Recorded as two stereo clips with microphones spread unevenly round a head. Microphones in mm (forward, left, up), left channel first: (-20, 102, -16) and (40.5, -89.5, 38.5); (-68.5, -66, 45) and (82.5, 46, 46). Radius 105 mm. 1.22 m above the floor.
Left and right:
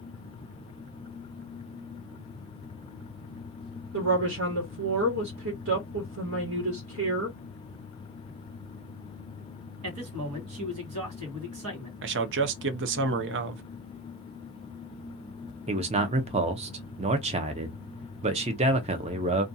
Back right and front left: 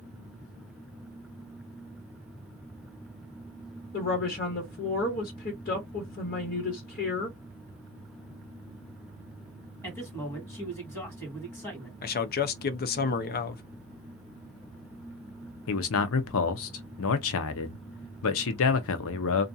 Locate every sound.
3.9 s a woman speaking: 100° right, 1.3 m
9.8 s a man speaking: 65° right, 1.6 m
12.0 s a man speaking: 110° right, 0.5 m
15.7 s a man speaking: 130° right, 0.6 m